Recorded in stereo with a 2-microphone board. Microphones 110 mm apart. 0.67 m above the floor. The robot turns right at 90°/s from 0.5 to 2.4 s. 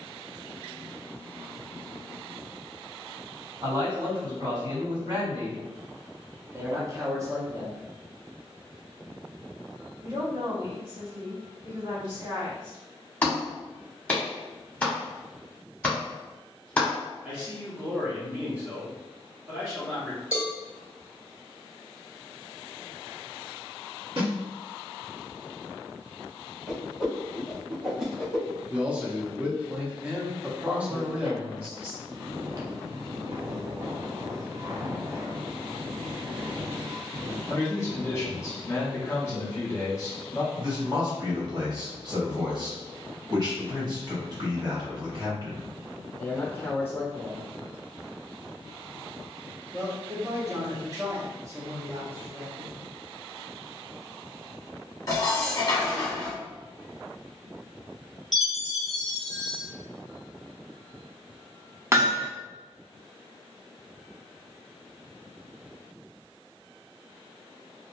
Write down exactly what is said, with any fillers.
Allies wanted to cross him with brandy. They're not cowards like them. We don't know, says he, because I'm disguised. I see you glory in being so, but I shall not repeat. We also do the width, length, and approximate analysis. Under these conditions, man becomes in a few days not... This must be the place, said a voice, which the prince took to be that of the captain. They're not cowards like them. Well, goodbye, Jonathan. Try it, said one of the officers rapidly.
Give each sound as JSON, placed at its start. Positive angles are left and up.
{"t": 3.6, "sound": "a man speaking", "side_deg": -45, "distance_m": 2.0}
{"t": 6.5, "sound": "a man speaking", "side_deg": -30, "distance_m": 0.9}
{"t": 10.0, "sound": "a woman speaking", "side_deg": -55, "distance_m": 1.8}
{"t": 13.2, "sound": "a clap", "side_deg": 15, "distance_m": 1.2}
{"t": 17.2, "sound": "a man speaking", "side_deg": -20, "distance_m": 1.3}
{"t": 20.3, "sound": "a cowbell", "side_deg": -65, "distance_m": 1.4}
{"t": 24.2, "sound": "a snare drum", "side_deg": -65, "distance_m": 1.5}
{"t": 26.7, "sound": "a whoosh", "side_deg": 0, "distance_m": 1.1}
{"t": 28.7, "sound": "a man speaking", "side_deg": -15, "distance_m": 0.7}
{"t": 30.6, "sound": "a man speaking", "side_deg": -20, "distance_m": 1.1}
{"t": 32.0, "sound": "snoring", "side_deg": -35, "distance_m": 0.7}
{"t": 37.5, "sound": "a man speaking", "side_deg": 25, "distance_m": 1.0}
{"t": 40.5, "sound": "a man speaking", "side_deg": -45, "distance_m": 1.7}
{"t": 46.2, "sound": "a man speaking", "side_deg": 20, "distance_m": 0.5}
{"t": 49.7, "sound": "a man speaking", "side_deg": -30, "distance_m": 0.8}
{"t": 55.1, "sound": "dishes clattering", "side_deg": 35, "distance_m": 0.9}
{"t": 58.3, "sound": "a chime", "side_deg": 0, "distance_m": 0.6}
{"t": 61.9, "sound": "hammering", "side_deg": -25, "distance_m": 0.7}